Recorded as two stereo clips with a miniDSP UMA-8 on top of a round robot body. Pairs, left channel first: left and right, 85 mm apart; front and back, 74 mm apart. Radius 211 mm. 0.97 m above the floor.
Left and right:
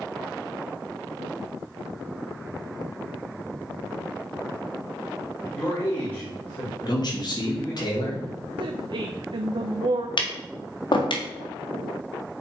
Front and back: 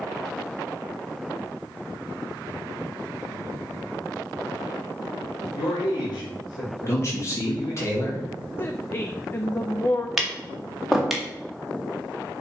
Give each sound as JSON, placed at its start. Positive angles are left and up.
{"t": 5.5, "sound": "a man speaking", "azimuth_deg": 25, "distance_m": 4.0}
{"t": 6.9, "sound": "a man speaking", "azimuth_deg": 55, "distance_m": 3.0}
{"t": 8.6, "sound": "a woman speaking", "azimuth_deg": -60, "distance_m": 0.5}
{"t": 10.2, "sound": "tapping", "azimuth_deg": 95, "distance_m": 1.9}